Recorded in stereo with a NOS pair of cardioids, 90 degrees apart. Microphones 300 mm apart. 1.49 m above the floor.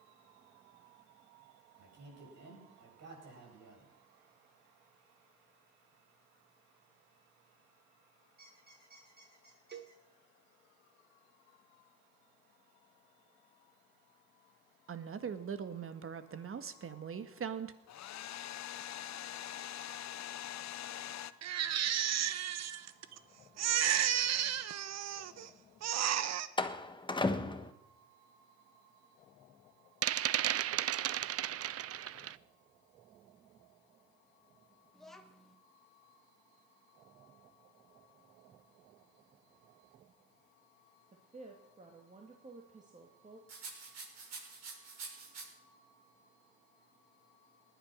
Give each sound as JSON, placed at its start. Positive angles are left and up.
{"t": 1.8, "sound": "a man speaking", "azimuth_deg": -60, "distance_m": 9.0}
{"t": 8.4, "sound": "a squeak", "azimuth_deg": -30, "distance_m": 6.5}
{"t": 9.7, "sound": "a cowbell", "azimuth_deg": -35, "distance_m": 1.5}
{"t": 14.9, "sound": "a woman speaking", "azimuth_deg": -45, "distance_m": 1.7}
{"t": 17.9, "sound": "a hair dryer", "azimuth_deg": 65, "distance_m": 0.8}
{"t": 21.4, "sound": "a baby crying", "azimuth_deg": -65, "distance_m": 1.0}
{"t": 26.6, "sound": "a door slam", "azimuth_deg": 15, "distance_m": 1.4}
{"t": 30.0, "sound": "a rattle", "azimuth_deg": -55, "distance_m": 0.6}
{"t": 34.9, "sound": "a child speaking", "azimuth_deg": 0, "distance_m": 2.5}
{"t": 41.1, "sound": "a woman speaking", "azimuth_deg": -25, "distance_m": 2.5}
{"t": 43.5, "sound": "a rattle", "azimuth_deg": -60, "distance_m": 6.5}